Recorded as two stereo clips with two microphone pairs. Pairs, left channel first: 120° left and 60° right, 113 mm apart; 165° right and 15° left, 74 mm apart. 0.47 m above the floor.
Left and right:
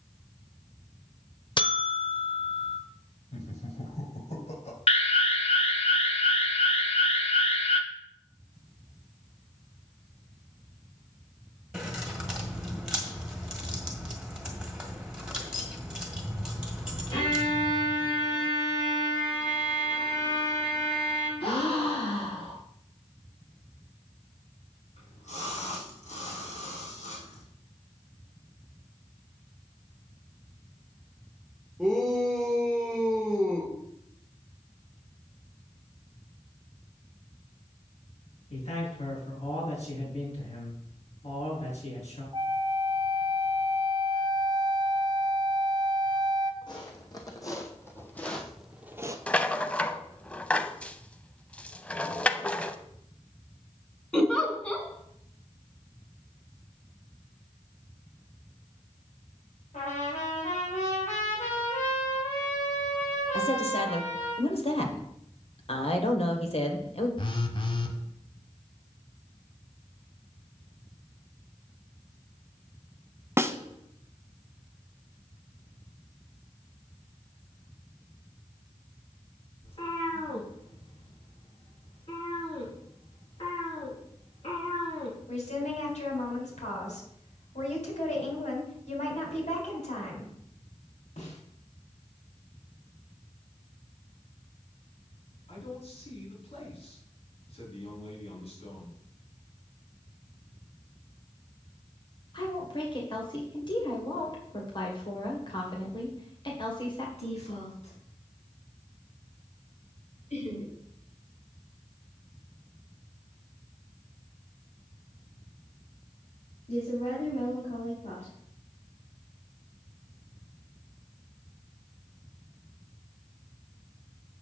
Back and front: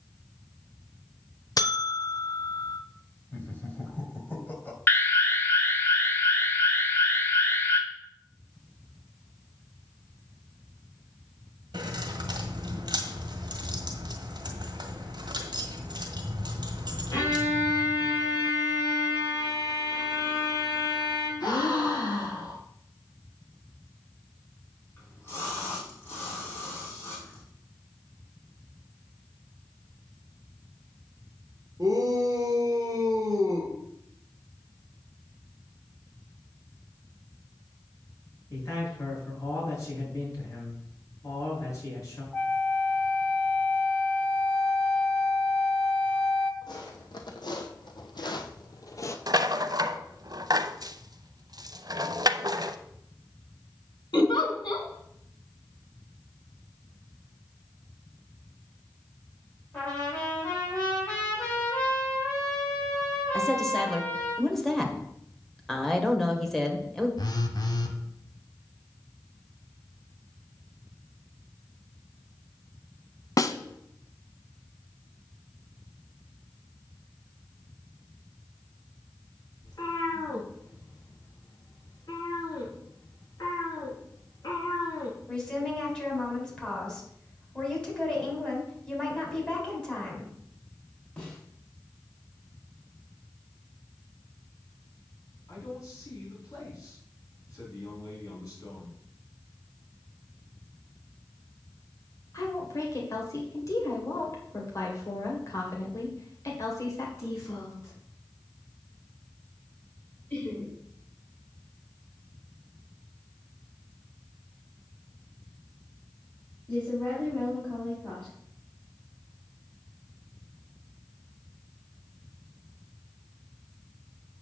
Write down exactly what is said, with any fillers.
I said to Sadler, "What is that?" "I don't know," he said. And we Resuming after a moment's pause. Were you to go to England, you might not be back in time. "I don't see the place," said the young lady on the stone. "I won't break it, Elsie. Indeed I won't," replied Flora confidently, and Elsie sat default. It is a rather melancholy thought.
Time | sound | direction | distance
1.6 | a buzzer | 165° left | 0.9 m
3.3 | laughter | 130° left | 2 m
4.9 | an alarm | 140° left | 1.1 m
11.7 | keys jangling | 25° left | 1.6 m
17.1 | a violin | 165° left | 2.5 m
21.4 | a gasp | 160° left | 3 m
25.0 | a splash | 135° left | 4.5 m
31.8 | a shout | 15° left | 2 m
38.5 | a man speaking | 145° left | 5.5 m
42.3 | a flute | 95° right | 1.0 m
46.6 | footsteps | 170° left | 2 m
49.3 | a rattle | 45° left | 0.5 m
54.1 | a giggle | 160° right | 2 m
59.7 | a trumpet | 130° left | 6 m
63.3 | a woman speaking | 110° left | 1.7 m
67.2 | a phone buzzing | 165° left | 1.2 m
73.4 | a snare drum | 130° right | 0.7 m
79.6 | a cat meowing | 160° left | 3 m
85.3 | a woman speaking | 120° left | 4 m
91.2 | a snare drum | 125° left | 4 m
95.5 | a man speaking | 155° left | 4.5 m
102.3 | a woman speaking | 160° left | 1.9 m
107.2 | a woman speaking | 145° left | 5.5 m
110.3 | laughter | 130° left | 4 m
116.7 | a woman speaking | 120° left | 3.5 m